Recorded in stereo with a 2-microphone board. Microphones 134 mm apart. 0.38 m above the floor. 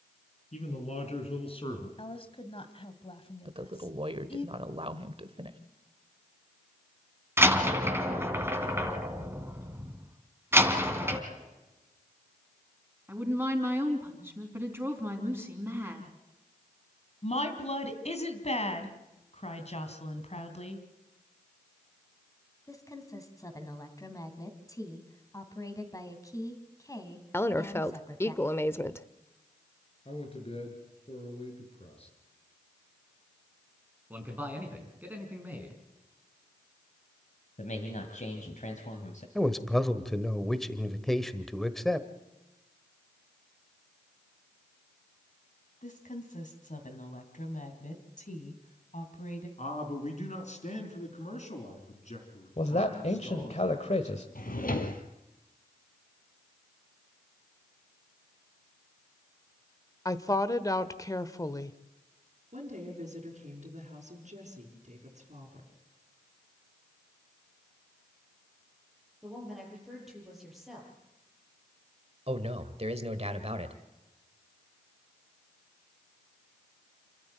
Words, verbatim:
Even the lodger's little servant. Alice could not help laughing at this. But the little lawyer did not allow him to finish. I wouldn't mind my own punishment, but it drove my Lucy mad. My blood isn't bad, cried Jocelyn proudly. This consists of an electromagnet, T, operated by a key, K. Eleanor felt equal packet. amazement. I went to bed thoroughly depressed. One could buy anything, get anything made. But may he not change and transform himself? I was puzzled to know which invitation to accept. This consists of an electromagnet, T, operated... Ah, but we do not stand for the commercial life of Jeffrey. Was that ancient Callicratus? I thought it out carefully. One day a visitor came to the house of Jesse, David's father. The woman I referred to was yourself. Oh no, there is no doubt about it.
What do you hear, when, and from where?
0.5 s a man speaking: 55° left (ahead or behind), 4.5 m; by 1.9 s 35° left (ahead or behind), 4.5 m
2.0 s a woman speaking: 40° left (ahead or behind), 2 m
3.5 s a woman speaking: 40° right (ahead or behind), 1.3 m
7.4 s a door slam: 15° right (ahead or behind), 2 m
13.1 s a woman speaking: 15° right (ahead or behind), 4 m
17.2 s a woman speaking: 50° left (ahead or behind), 3 m
22.7 s a woman speaking: 25° left (ahead or behind), 3 m
27.3 s a woman speaking: 15° left (ahead or behind), 0.8 m
30.1 s a man speaking: 45° left (ahead or behind), 5.5 m
34.1 s a man speaking: 15° right (ahead or behind), 5 m
37.6 s a man speaking: 60° left (ahead or behind), 2 m
39.4 s a man speaking: 5° left (ahead or behind), 1.4 m
45.8 s a woman speaking: 65° left (ahead or behind), 3 m
49.6 s a man speaking: 55° left (ahead or behind), 4.5 m
52.6 s a man speaking: 55° left (ahead or behind), 1.3 m
54.4 s a drawer: 85° left, 2 m
60.0 s a woman speaking: 25° left (ahead or behind), 0.9 m
62.5 s a woman speaking: 55° right (ahead or behind), 6 m
69.2 s a woman speaking: centre (ahead or behind), 9 m
72.3 s a man speaking: 45° right (ahead or behind), 1.8 m